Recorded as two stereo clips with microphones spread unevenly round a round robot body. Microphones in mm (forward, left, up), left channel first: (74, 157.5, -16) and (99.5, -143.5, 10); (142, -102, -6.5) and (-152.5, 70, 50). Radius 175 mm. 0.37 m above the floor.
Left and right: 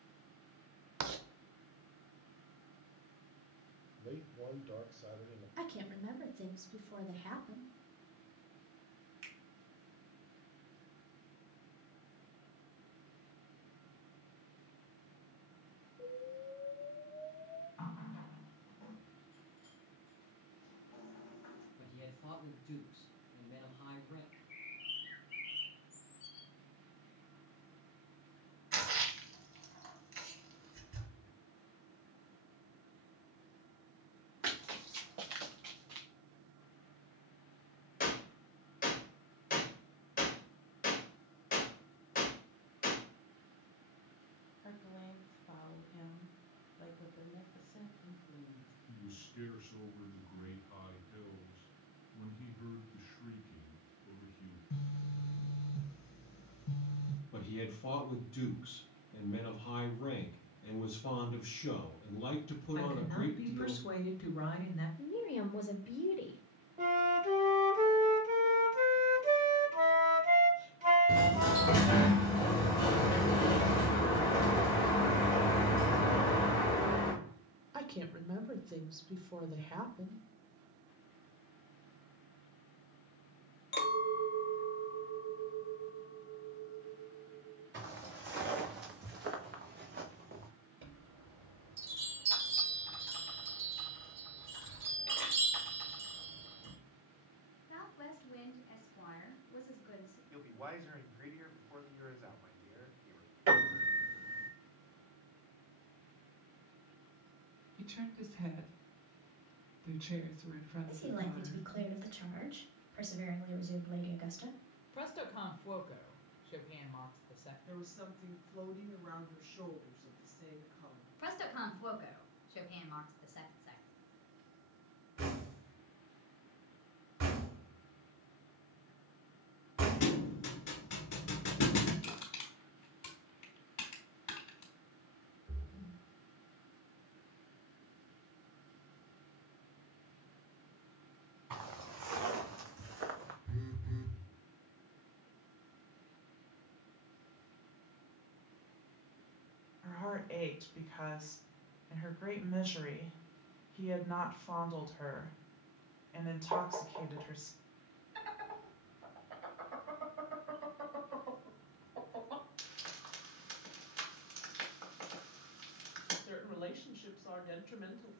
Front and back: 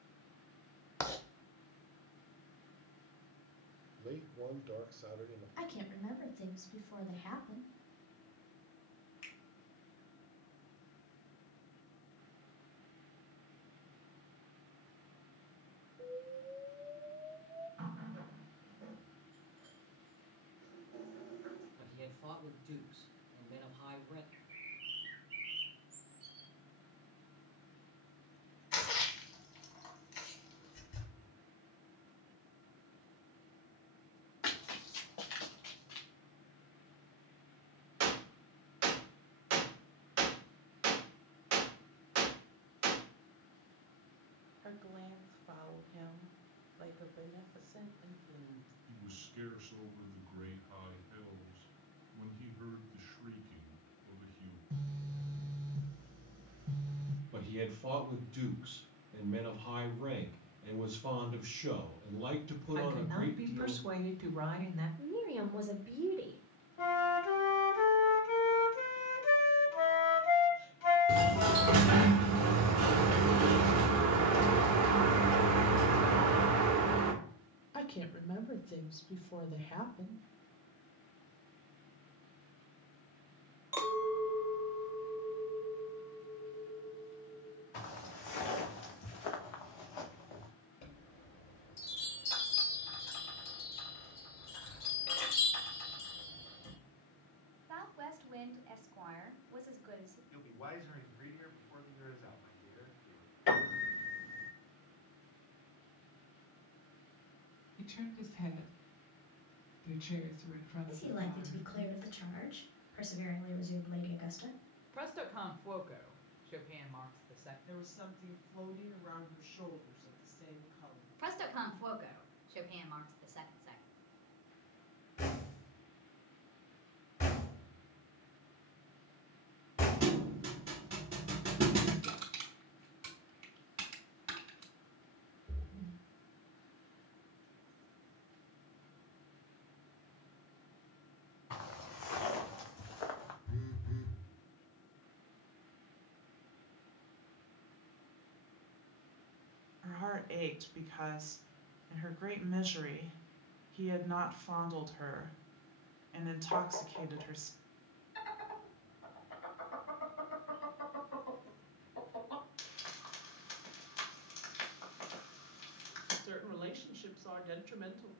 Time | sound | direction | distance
1.0 | writing | 105° right | 0.8 m
4.0 | a man speaking | 150° right | 1.0 m
5.6 | a woman speaking | 25° right | 2.5 m
9.2 | a finger snap | 40° right | 2.5 m
16.0 | an explosion | 90° left | 3 m
17.8 | a running tap | 90° left | 1.7 m
21.8 | a man speaking | 130° left | 1.3 m
24.3 | a bird | 85° left | 2 m
28.7 | a splash | 40° right | 1.8 m
34.4 | running footsteps | 50° right | 3.5 m
38.0 | a gunshot | 130° left | 1.2 m
44.6 | a woman speaking | 155° left | 1.9 m
48.9 | a man speaking | 155° left | 2.5 m
54.7 | a phone buzzing | 80° left | 2 m
57.3 | a man speaking | 95° left | 1.7 m
62.8 | a woman speaking | 125° left | 1.5 m
65.0 | a woman speaking | 60° left | 0.9 m
66.8 | a flute | 20° right | 1.3 m
71.1 | a sliding door | 160° left | 1.2 m
77.7 | a woman speaking | 15° right | 1.2 m
83.7 | a clink | 60° left | 1.2 m
87.7 | footsteps | 30° right | 3 m
90.8 | a chime | 30° right | 3.5 m
97.7 | a woman speaking | 145° left | 2.5 m
100.3 | a man speaking | straight ahead | 2 m
103.5 | a piano | 50° right | 3.5 m
107.8 | a woman speaking | 60° right | 2.5 m
110.9 | a woman speaking | 60° right | 2 m
114.9 | a woman speaking | 50° left | 0.9 m
117.7 | a woman speaking | 35° right | 2.5 m
121.2 | a woman speaking | 115° left | 1.4 m
125.2 | knocking | 85° right | 1.6 m
130.0 | a thud | 75° left | 1.7 m
132.0 | crushing | 105° left | 3 m
135.5 | a splash | 65° right | 1.6 m
141.5 | footsteps | 80° right | 1.9 m
143.5 | a phone buzzing | 30° right | 1.2 m
149.8 | a woman speaking | 165° left | 0.9 m
156.5 | tapping | 10° right | 0.7 m
158.2 | laughter | 65° right | 3.5 m
162.6 | frying | 45° right | 3 m
166.2 | a woman speaking | 145° left | 1.5 m